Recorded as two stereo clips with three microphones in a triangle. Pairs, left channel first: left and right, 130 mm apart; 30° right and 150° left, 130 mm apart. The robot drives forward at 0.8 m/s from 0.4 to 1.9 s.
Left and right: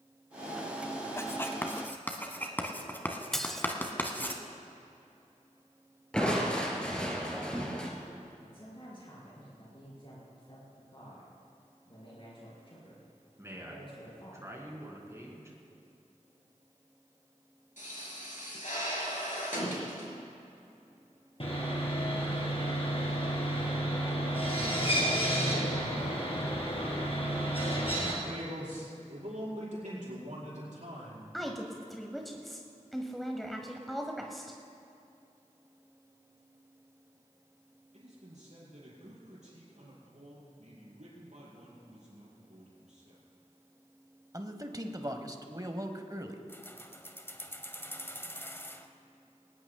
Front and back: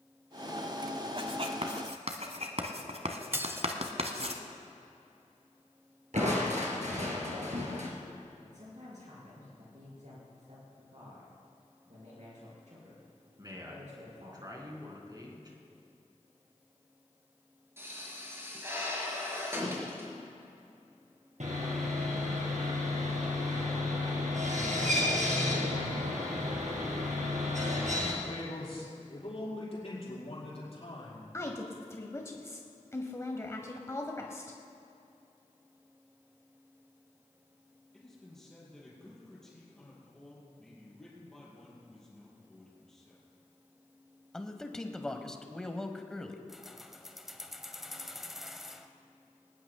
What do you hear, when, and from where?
1.2 s writing: 145° left, 1.0 m; by 4.3 s 160° left, 1.4 m
3.3 s dishes clattering: 170° left, 0.7 m
6.1 s crushing: 170° left, 3 m
8.4 s a woman speaking: 135° left, 4.5 m
13.4 s a man speaking: 155° right, 3 m
17.8 s a pop: 80° left, 4.5 m
21.4 s sawing: 135° left, 3 m
28.2 s a man speaking: 70° right, 5.5 m
31.3 s a woman speaking: straight ahead, 1.1 m
37.9 s a man speaking: 115° right, 5.5 m
44.3 s a man speaking: 110° right, 1.1 m
46.5 s keys jangling: 70° left, 1.0 m